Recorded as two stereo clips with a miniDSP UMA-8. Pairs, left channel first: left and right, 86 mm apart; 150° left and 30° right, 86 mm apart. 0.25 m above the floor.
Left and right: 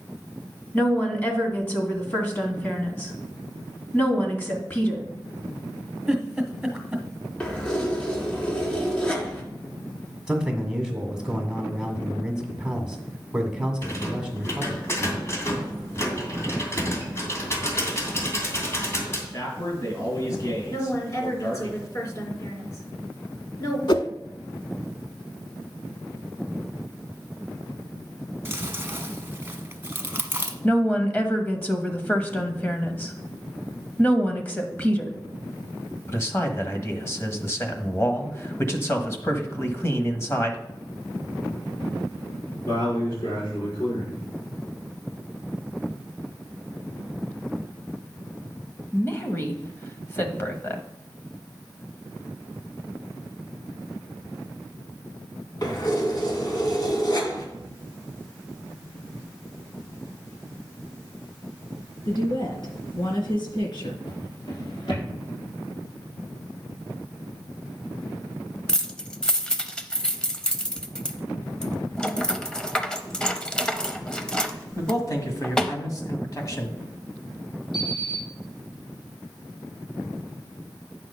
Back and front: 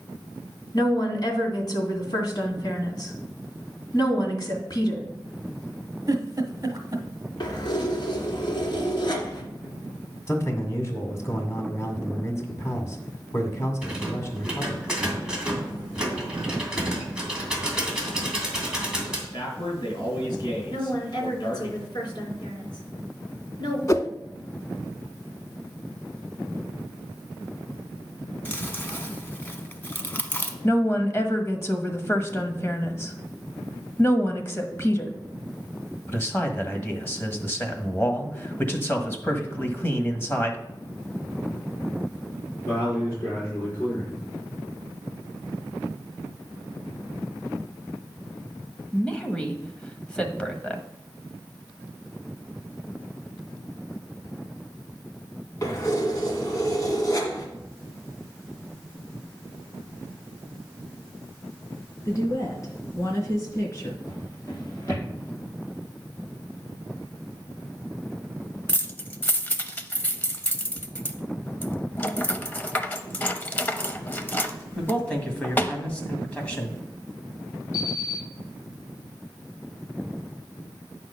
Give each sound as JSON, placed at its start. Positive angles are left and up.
{"t": 0.7, "sound": "a woman speaking", "azimuth_deg": 155, "distance_m": 2.0}
{"t": 6.1, "sound": "a giggle", "azimuth_deg": -10, "distance_m": 1.3}
{"t": 7.4, "sound": "keys jangling", "azimuth_deg": 165, "distance_m": 1.8}
{"t": 10.3, "sound": "a man speaking", "azimuth_deg": -165, "distance_m": 1.9}
{"t": 13.8, "sound": "a rattle", "azimuth_deg": 50, "distance_m": 2.5}
{"t": 19.3, "sound": "a man speaking", "azimuth_deg": 135, "distance_m": 4.0}
{"t": 20.7, "sound": "a woman speaking", "azimuth_deg": 130, "distance_m": 3.5}
{"t": 23.9, "sound": "a whoosh", "azimuth_deg": 105, "distance_m": 0.7}
{"t": 28.4, "sound": "chewing", "azimuth_deg": -145, "distance_m": 1.0}
{"t": 30.6, "sound": "a woman speaking", "azimuth_deg": 140, "distance_m": 1.1}
{"t": 36.1, "sound": "a man speaking", "azimuth_deg": 110, "distance_m": 1.2}
{"t": 42.6, "sound": "a man speaking", "azimuth_deg": 95, "distance_m": 5.5}
{"t": 48.9, "sound": "a woman speaking", "azimuth_deg": 85, "distance_m": 1.2}
{"t": 55.6, "sound": "keys jangling", "azimuth_deg": 115, "distance_m": 1.8}
{"t": 62.0, "sound": "a woman speaking", "azimuth_deg": 100, "distance_m": 3.5}
{"t": 64.0, "sound": "a drawer", "azimuth_deg": 100, "distance_m": 5.0}
{"t": 68.7, "sound": "keys jangling", "azimuth_deg": 155, "distance_m": 0.7}
{"t": 74.8, "sound": "a man speaking", "azimuth_deg": 85, "distance_m": 1.9}
{"t": 77.7, "sound": "an alarm clock", "azimuth_deg": 105, "distance_m": 5.5}